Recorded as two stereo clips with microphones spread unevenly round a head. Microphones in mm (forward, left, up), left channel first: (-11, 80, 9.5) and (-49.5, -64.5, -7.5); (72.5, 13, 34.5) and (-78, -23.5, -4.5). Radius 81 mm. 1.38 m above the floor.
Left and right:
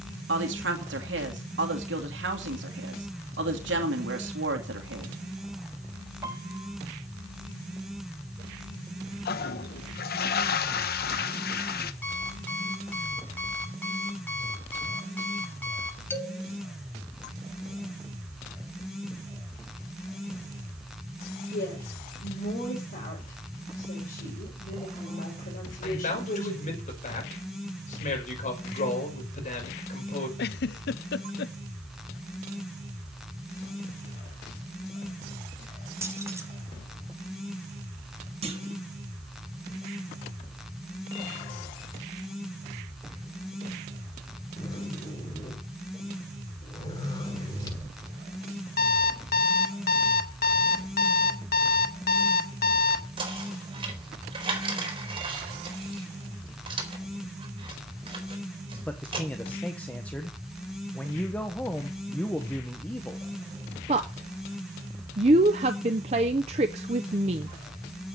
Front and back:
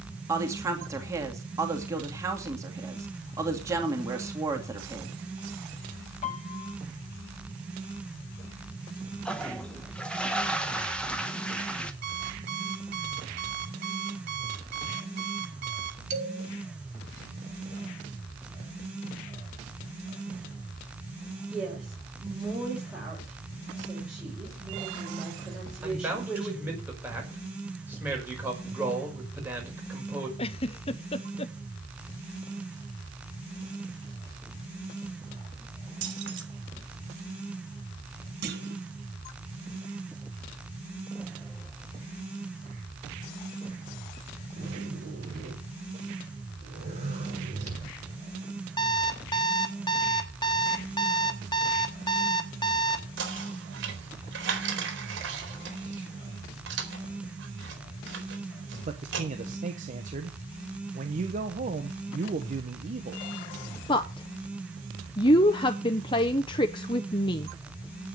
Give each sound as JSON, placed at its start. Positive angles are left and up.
{"t": 0.3, "sound": "a woman speaking", "azimuth_deg": -95, "distance_m": 2.5}
{"t": 6.2, "sound": "a piano", "azimuth_deg": -35, "distance_m": 1.7}
{"t": 9.2, "sound": "a toilet flushing", "azimuth_deg": 95, "distance_m": 1.1}
{"t": 12.0, "sound": "an alarm clock", "azimuth_deg": 155, "distance_m": 7.0}
{"t": 16.1, "sound": "a man speaking", "azimuth_deg": 150, "distance_m": 3.5}
{"t": 21.5, "sound": "a woman speaking", "azimuth_deg": 110, "distance_m": 5.5}
{"t": 25.8, "sound": "a man speaking", "azimuth_deg": 115, "distance_m": 5.5}
{"t": 30.4, "sound": "a giggle", "azimuth_deg": 75, "distance_m": 0.6}
{"t": 36.0, "sound": "keys jangling", "azimuth_deg": 180, "distance_m": 3.0}
{"t": 38.4, "sound": "a clunk", "azimuth_deg": -155, "distance_m": 3.0}
{"t": 44.6, "sound": "a zipper", "azimuth_deg": 140, "distance_m": 7.5}
{"t": 48.8, "sound": "an alarm clock", "azimuth_deg": 70, "distance_m": 1.4}
{"t": 53.2, "sound": "knocking", "azimuth_deg": -160, "distance_m": 4.0}
{"t": 58.9, "sound": "a man speaking", "azimuth_deg": 160, "distance_m": 1.2}
{"t": 63.9, "sound": "a woman speaking", "azimuth_deg": -50, "distance_m": 0.7}